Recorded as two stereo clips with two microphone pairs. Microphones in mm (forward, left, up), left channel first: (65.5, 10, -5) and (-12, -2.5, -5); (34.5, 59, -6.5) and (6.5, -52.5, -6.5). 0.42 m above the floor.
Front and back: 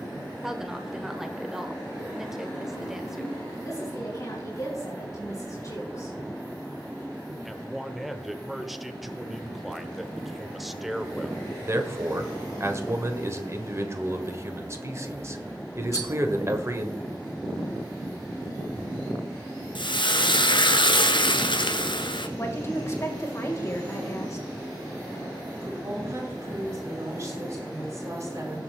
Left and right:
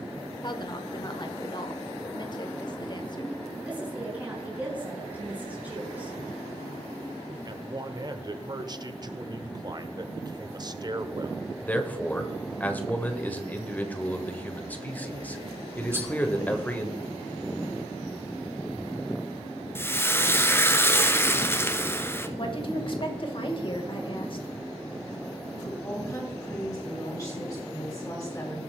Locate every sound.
0.4 s a woman speaking: 105° left, 1.3 m
3.6 s a woman speaking: 30° right, 3.5 m
7.5 s a man speaking: 80° right, 1.1 m
11.6 s a man speaking: 145° left, 1.5 m
15.9 s cutlery clinking: 35° right, 2.5 m
19.8 s frying: 5° left, 1.1 m
22.4 s a woman speaking: 55° left, 2 m
25.6 s a woman speaking: 135° left, 6.5 m